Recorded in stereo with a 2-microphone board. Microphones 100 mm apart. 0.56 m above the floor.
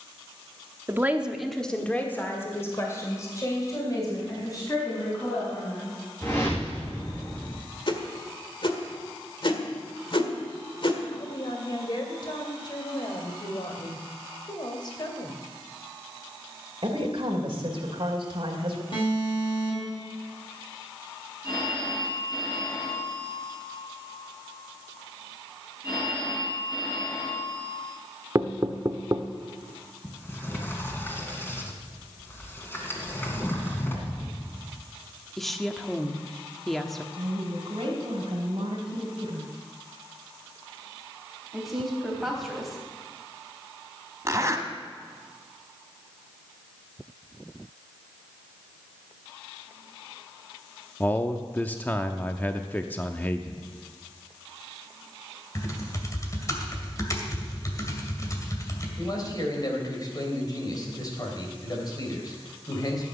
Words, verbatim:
The blaze of interest in Drake's eyes at these questions changed to amazement as he strippingly recoiled from them. I'll be on hand every time you turn around if you want me. Who else coming? Every economist since Ricardo's time has... Is she at home? He asked her. Only a great one from the monarchy of Italy. It seems preposterous. All this time I've had a fix on Hagen. You must hear endeavor to explain the genius of this party and of its leaders, who hence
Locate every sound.
0.9 s a woman speaking: 25° right (ahead or behind), 1.1 m; by 5.9 s 40° left (ahead or behind), 5.5 m
6.2 s a whoosh: 25° left (ahead or behind), 5.5 m
7.9 s a whoosh: 55° left (ahead or behind), 1.6 m
11.1 s a woman speaking: 45° left (ahead or behind), 2.5 m
16.8 s a woman speaking: 55° right (ahead or behind), 2 m
18.9 s an alarm: 55° left (ahead or behind), 4.5 m
21.4 s a phone ringing: 40° left (ahead or behind), 4.5 m
28.4 s knocking: 40° right (ahead or behind), 0.8 m
30.0 s a sliding door: 25° left (ahead or behind), 2 m
35.4 s a woman speaking: 5° left (ahead or behind), 0.9 m
37.2 s a woman speaking: 65° right (ahead or behind), 3 m
41.5 s a woman speaking: centre (ahead or behind), 3 m
44.2 s a zipper: 30° right (ahead or behind), 1.5 m
51.0 s a man speaking: 20° left (ahead or behind), 0.6 m
55.5 s typing on a keyboard: 30° left (ahead or behind), 2 m
59.0 s a man speaking: 40° left (ahead or behind), 3 m